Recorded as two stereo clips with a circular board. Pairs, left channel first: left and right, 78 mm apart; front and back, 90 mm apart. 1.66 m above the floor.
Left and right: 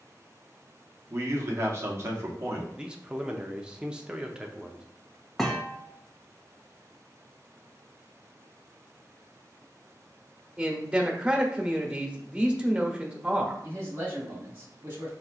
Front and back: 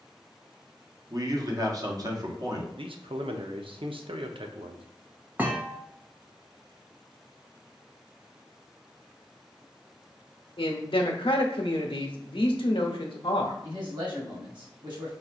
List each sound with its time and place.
1.1 s a man speaking: 140° right, 1.1 m
2.8 s a man speaking: 170° right, 0.6 m
5.4 s a thud: 165° left, 0.9 m
10.6 s a man speaking: 15° right, 1.0 m
13.6 s a man speaking: 150° right, 2.0 m